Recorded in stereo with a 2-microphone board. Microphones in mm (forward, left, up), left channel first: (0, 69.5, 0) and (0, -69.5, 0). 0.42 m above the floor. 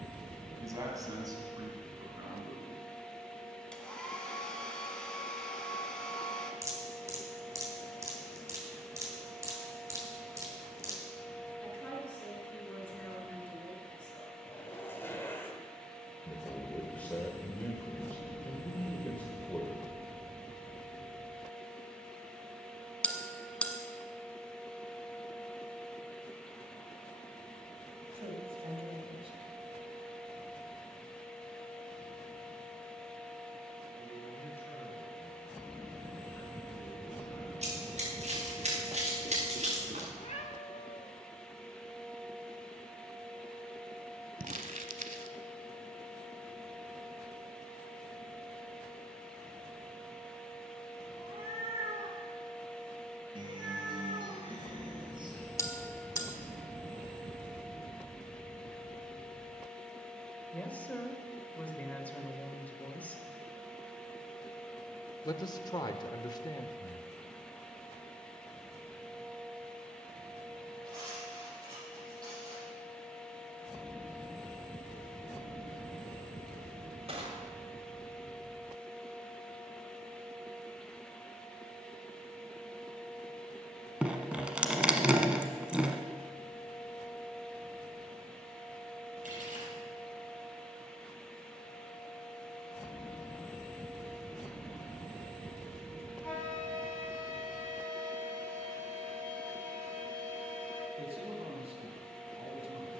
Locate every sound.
0.6 s a man speaking: 25° right (ahead or behind), 2.5 m; by 2.8 s 35° right (ahead or behind), 4.5 m
3.7 s a hair dryer: 5° left (ahead or behind), 2 m
6.6 s dripping: 20° right (ahead or behind), 3 m
11.6 s a woman speaking: 10° left (ahead or behind), 5 m
14.4 s a zipper: 20° left (ahead or behind), 1.4 m
16.2 s a man speaking: 10° left (ahead or behind), 1.3 m
23.0 s a bell: 10° left (ahead or behind), 1.3 m
28.1 s a woman speaking: 45° right (ahead or behind), 3 m
34.0 s a man speaking: 15° left (ahead or behind), 5 m
37.6 s running footsteps: 55° right (ahead or behind), 7 m; by 40.0 s 60° right (ahead or behind), 5 m
40.1 s a cat meowing: 60° left (ahead or behind), 0.9 m
44.4 s crumpling: 85° right, 1.0 m
51.2 s a cat meowing: 50° right (ahead or behind), 5 m
53.4 s a guitar: 40° right (ahead or behind), 2.5 m
55.6 s a bell: 25° left (ahead or behind), 1.4 m
60.5 s a woman speaking: 15° left (ahead or behind), 1.4 m
65.2 s a man speaking: 30° left (ahead or behind), 0.8 m
70.8 s cutlery clinking: 30° right (ahead or behind), 7 m
77.1 s crushing: 50° right (ahead or behind), 2.5 m
84.0 s dripping: 10° right (ahead or behind), 1.2 m
89.2 s a dropped coin: 85° right, 5.5 m
96.2 s a flute: 10° left (ahead or behind), 3 m
101.0 s a man speaking: 50° right (ahead or behind), 3 m